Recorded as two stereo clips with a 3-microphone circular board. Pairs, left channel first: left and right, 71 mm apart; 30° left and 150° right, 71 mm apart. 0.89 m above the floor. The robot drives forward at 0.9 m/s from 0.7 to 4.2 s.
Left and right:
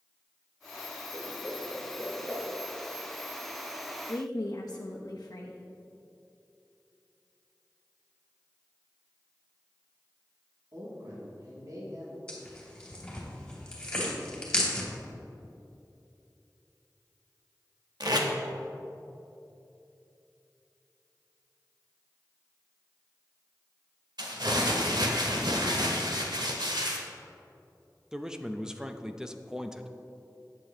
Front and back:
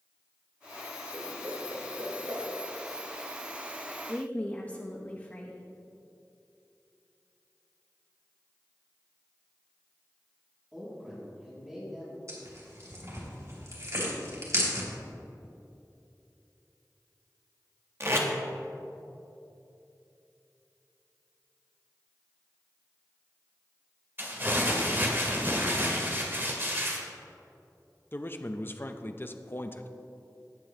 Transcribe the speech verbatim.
Leave me absolutely free. Sir Richmond was frankly disappointed.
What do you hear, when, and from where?
1.1 s a whoosh: 145° right, 1.3 m; by 2.5 s 165° right, 2.5 m
4.1 s a woman speaking: 85° left, 1.0 m; by 5.7 s 95° left, 1.0 m
10.7 s a man speaking: 65° right, 2.5 m
12.3 s tearing paper: 170° left, 3 m
18.0 s tape being pulled: 100° right, 1.2 m
24.2 s crumpling: 90° right, 1.5 m
28.1 s a man speaking: 15° right, 0.6 m